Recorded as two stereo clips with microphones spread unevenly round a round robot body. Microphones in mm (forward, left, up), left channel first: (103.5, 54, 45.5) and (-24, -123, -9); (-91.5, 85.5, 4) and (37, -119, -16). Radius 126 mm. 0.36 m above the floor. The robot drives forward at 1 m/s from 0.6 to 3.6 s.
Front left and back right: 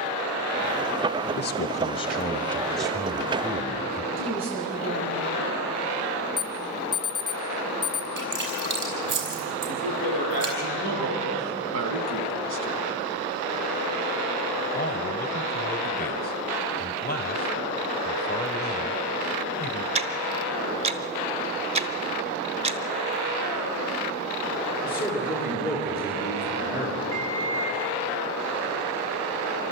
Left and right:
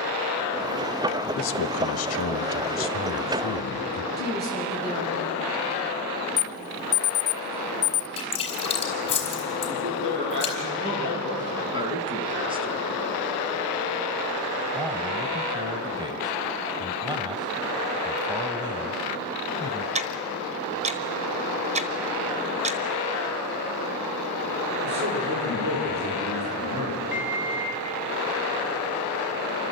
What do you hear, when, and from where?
1.4 s a man speaking: 95° left, 1.2 m; by 4.0 s 160° left, 2.5 m
4.1 s a woman speaking: 105° right, 8 m
6.4 s an alarm: 130° left, 1.3 m
8.2 s dripping: 170° right, 5 m
9.7 s a man speaking: 95° right, 10 m
11.7 s a man speaking: 125° right, 3 m
14.7 s a man speaking: 5° left, 1.2 m
19.9 s ticking: 100° right, 1.3 m
24.8 s a man speaking: 45° right, 7.5 m
27.1 s a microwave: 140° right, 5.5 m